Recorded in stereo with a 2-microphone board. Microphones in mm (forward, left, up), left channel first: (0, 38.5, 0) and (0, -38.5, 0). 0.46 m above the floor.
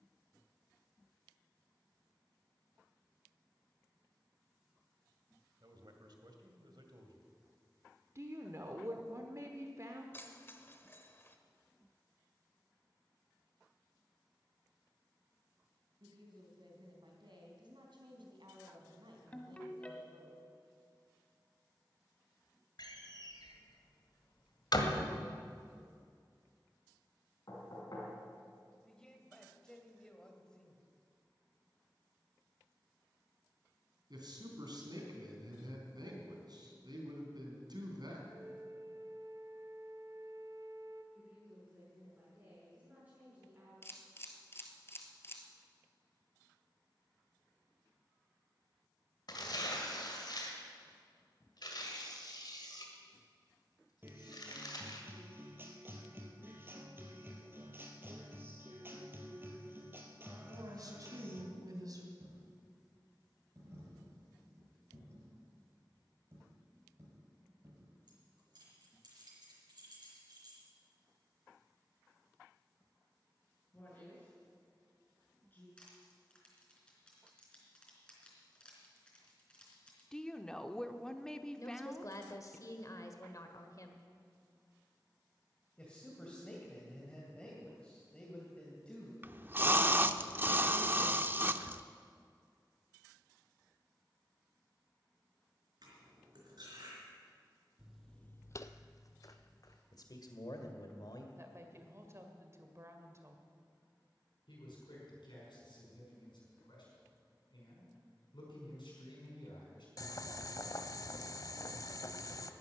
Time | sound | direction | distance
5.6 | a man speaking | 65° right (ahead or behind) | 2.0 m
8.2 | a woman speaking | 40° right (ahead or behind) | 1.0 m
10.1 | keys jangling | 30° left (ahead or behind) | 1.0 m
16.0 | a woman speaking | 75° right (ahead or behind) | 3 m
19.3 | a ringtone | 15° left (ahead or behind) | 1.4 m
22.8 | a door slam | 65° left (ahead or behind) | 1.5 m
27.5 | knocking | 55° left (ahead or behind) | 4.5 m
28.9 | a man speaking | 10° left (ahead or behind) | 1.9 m
34.1 | a man speaking | 60° right (ahead or behind) | 3.5 m
38.3 | a flute | 45° right (ahead or behind) | 1.0 m
41.1 | a woman speaking | 20° right (ahead or behind) | 6 m
43.8 | a camera shutter | 30° left (ahead or behind) | 1.5 m
49.3 | tearing paper | 60° left (ahead or behind) | 2 m
54.0 | a guitar | 30° right (ahead or behind) | 1.8 m
60.4 | a woman speaking | 55° right (ahead or behind) | 3 m
62.2 | a dropped coin | 35° right (ahead or behind) | 5.5 m
68.1 | keys jangling | 60° right (ahead or behind) | 5 m
73.7 | a woman speaking | 25° left (ahead or behind) | 6.5 m
75.8 | crushing | 15° left (ahead or behind) | 3.5 m
80.1 | a woman speaking | 10° left (ahead or behind) | 0.7 m
81.6 | a woman speaking | 45° left (ahead or behind) | 1.6 m
85.8 | a man speaking | 15° left (ahead or behind) | 2 m
89.2 | a splash | 25° right (ahead or behind) | 0.5 m
95.8 | cutlery clinking | 60° right (ahead or behind) | 4 m
97.8 | footsteps | 10° right (ahead or behind) | 0.6 m
99.9 | a man speaking | 55° left (ahead or behind) | 1.9 m
101.4 | a woman speaking | 35° right (ahead or behind) | 1.7 m
104.5 | a man speaking | 75° left (ahead or behind) | 5.5 m
110.0 | boiling | 50° left (ahead or behind) | 0.8 m